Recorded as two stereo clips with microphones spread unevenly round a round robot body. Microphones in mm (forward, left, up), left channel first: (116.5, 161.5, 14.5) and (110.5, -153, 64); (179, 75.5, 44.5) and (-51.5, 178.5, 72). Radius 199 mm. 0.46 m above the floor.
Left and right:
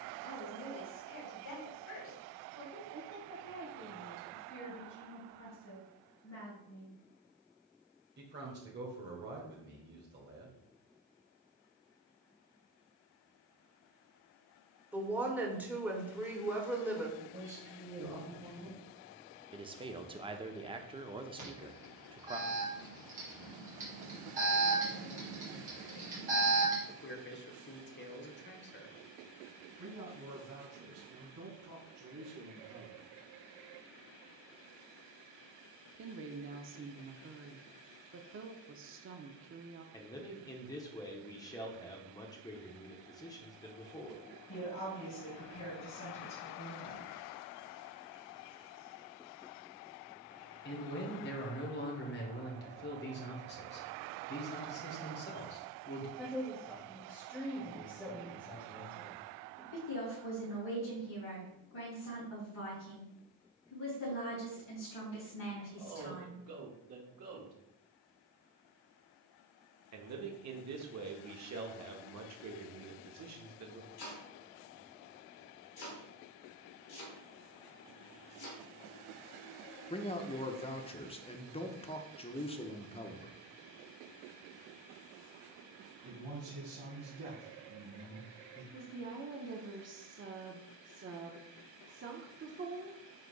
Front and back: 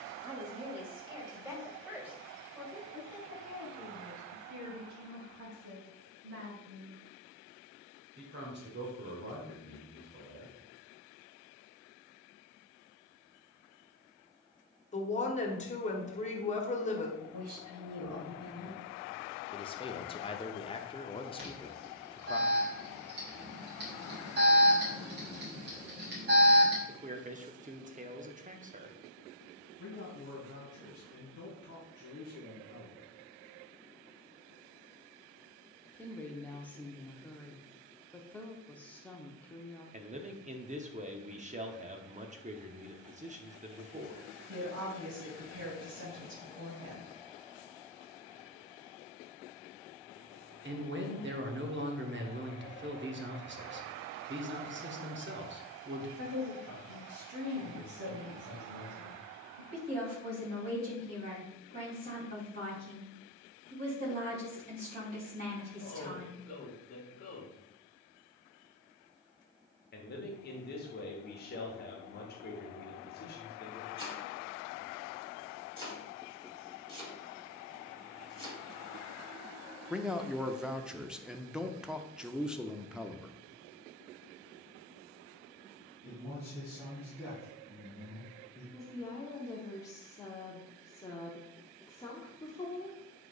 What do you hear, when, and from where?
0.2 s a woman speaking: 90° left, 3 m; by 2.8 s 60° left, 2.5 m
2.9 s a woman speaking: 135° right, 2 m
4.3 s a woman speaking: 135° left, 2 m
8.2 s a man speaking: 155° right, 1.4 m
14.9 s a woman speaking: 5° left, 1.5 m
17.2 s a woman speaking: 165° right, 2 m
19.5 s a man speaking: 15° right, 0.7 m
21.4 s an alarm: 160° right, 2 m
26.9 s a man speaking: 100° left, 1.0 m
29.8 s a man speaking: 80° right, 4 m
35.9 s a woman speaking: 90° right, 0.7 m
39.9 s a man speaking: 125° left, 0.9 m
44.5 s a woman speaking: 135° left, 3 m
50.6 s a man speaking: 125° left, 1.3 m
56.2 s a woman speaking: 170° left, 2 m
59.7 s a woman speaking: 105° left, 4 m
65.8 s a man speaking: 75° right, 1.5 m
69.9 s a man speaking: 60° right, 1.1 m
74.0 s chopping: 85° left, 4 m
79.9 s a man speaking: 60° left, 0.8 m
86.0 s a man speaking: 115° right, 3 m
88.7 s a woman speaking: 75° right, 0.9 m